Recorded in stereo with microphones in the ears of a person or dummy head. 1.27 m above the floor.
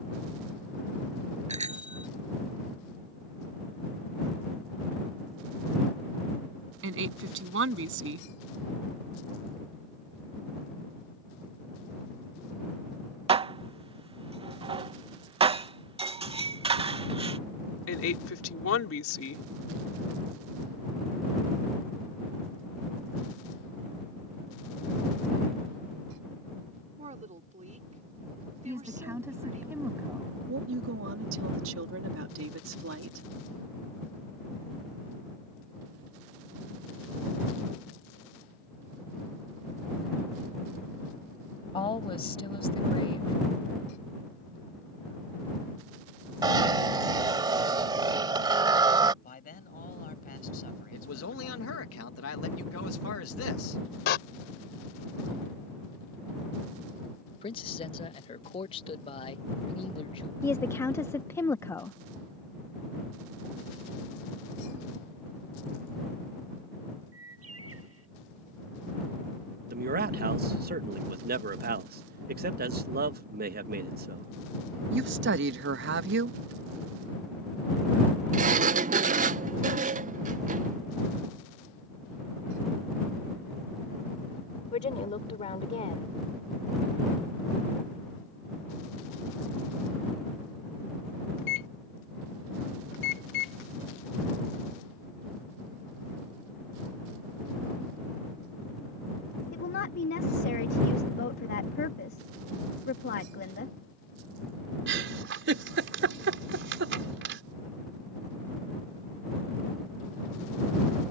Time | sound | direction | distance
1.5 | a bicycle bell | 30° right (ahead or behind) | ?
6.8 | a woman speaking | 80° right | ?
13.3 | dishes clattering | 25° right (ahead or behind) | ?
17.9 | a woman speaking | 80° left | ?
27.0 | a woman speaking | 30° right (ahead or behind) | ?
28.6 | a woman speaking | 5° right (ahead or behind) | ?
30.5 | a woman speaking | 85° right | ?
41.7 | a woman speaking | 30° left (ahead or behind) | ?
46.4 | a zipper | 25° right (ahead or behind) | ?
49.2 | a man speaking | 45° left (ahead or behind) | ?
50.9 | a man speaking | 75° left (ahead or behind) | ?
54.1 | a door slam | 60° left (ahead or behind) | ?
57.4 | a man speaking | 30° left (ahead or behind) | ?
60.4 | a woman speaking | 20° left (ahead or behind) | ?
67.1 | a bird | 80° right | ?
69.7 | a man speaking | 45° right (ahead or behind) | ?
74.9 | a woman speaking | 60° right (ahead or behind) | ?
78.3 | a sliding door | 35° right (ahead or behind) | ?
84.7 | a woman speaking | 40° left (ahead or behind) | ?
91.4 | a microwave | 70° left (ahead or behind) | ?
99.5 | a woman speaking | 60° left (ahead or behind) | ?
104.9 | a giggle | 60° right (ahead or behind) | ?